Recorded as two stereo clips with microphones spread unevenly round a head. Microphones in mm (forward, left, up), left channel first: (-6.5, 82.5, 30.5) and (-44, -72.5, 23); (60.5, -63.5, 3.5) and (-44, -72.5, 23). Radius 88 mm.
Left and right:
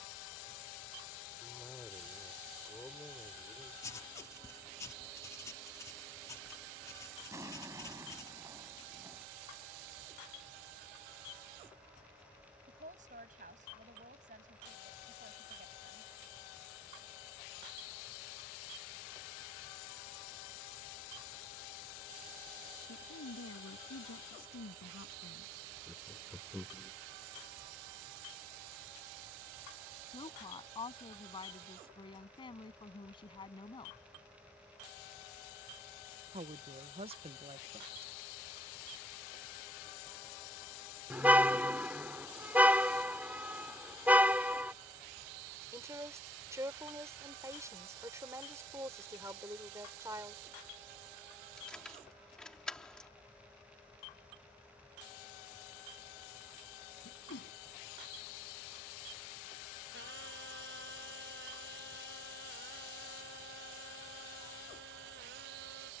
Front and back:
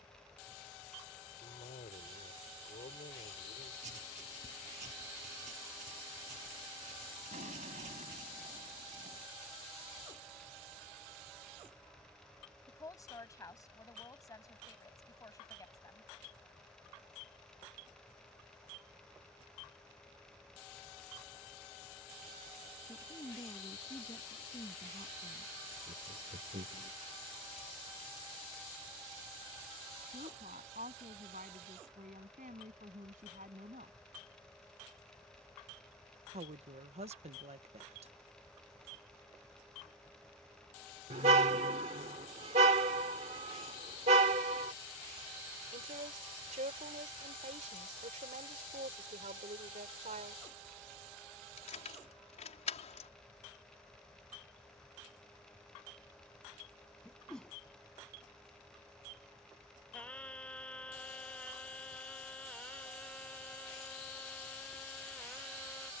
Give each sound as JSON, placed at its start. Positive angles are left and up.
{"t": 1.4, "sound": "a cough", "azimuth_deg": -10}
{"t": 3.8, "sound": "writing", "azimuth_deg": 150}
{"t": 7.3, "sound": "an explosion", "azimuth_deg": -175}
{"t": 12.7, "sound": "a woman speaking", "azimuth_deg": -55}
{"t": 22.9, "sound": "a woman speaking", "azimuth_deg": 70}
{"t": 25.9, "sound": "laughter", "azimuth_deg": 165}
{"t": 30.1, "sound": "a woman speaking", "azimuth_deg": 135}
{"t": 36.3, "sound": "a woman speaking", "azimuth_deg": -155}
{"t": 41.1, "sound": "a car horn", "azimuth_deg": 175}
{"t": 45.7, "sound": "a woman speaking", "azimuth_deg": -175}
{"t": 51.6, "sound": "keys jangling", "azimuth_deg": -10}
{"t": 57.0, "sound": "a sneeze", "azimuth_deg": 90}
{"t": 59.9, "sound": "singing", "azimuth_deg": -75}